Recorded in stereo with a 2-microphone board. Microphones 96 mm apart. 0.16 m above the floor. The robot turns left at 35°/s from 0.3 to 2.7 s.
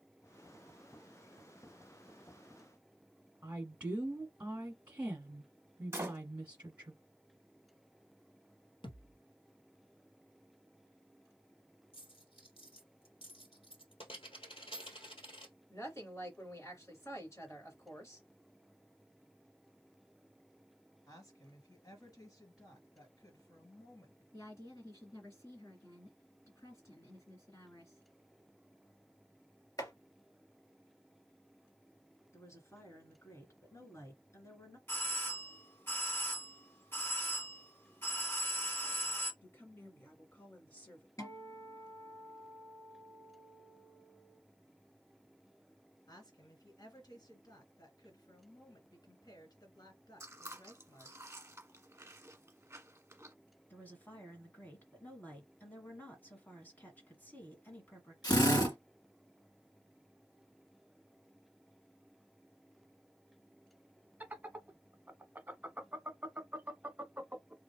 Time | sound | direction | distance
3.4 | a woman speaking | 15° right (ahead or behind) | 1.1 m
5.9 | a door slam | 25° right (ahead or behind) | 1.2 m
8.8 | a thud | 60° left (ahead or behind) | 1.9 m
11.9 | a dropped coin | 70° left (ahead or behind) | 1.7 m
15.7 | a woman speaking | 30° left (ahead or behind) | 2.5 m
21.1 | a woman speaking | 40° left (ahead or behind) | 2.5 m
24.3 | a woman speaking | 30° left (ahead or behind) | 2 m
29.8 | chopping | 40° left (ahead or behind) | 2 m
32.3 | a woman speaking | 30° left (ahead or behind) | 2.5 m
34.9 | a doorbell | 25° left (ahead or behind) | 1.6 m
39.4 | a woman speaking | 25° left (ahead or behind) | 2 m
41.2 | a guitar | 40° left (ahead or behind) | 2.5 m
46.1 | a woman speaking | 45° left (ahead or behind) | 2.5 m
50.2 | chewing | 30° right (ahead or behind) | 1.2 m
53.7 | a woman speaking | 20° left (ahead or behind) | 1.5 m
58.2 | a drill | 45° left (ahead or behind) | 2.5 m
64.2 | laughter | 20° right (ahead or behind) | 1.1 m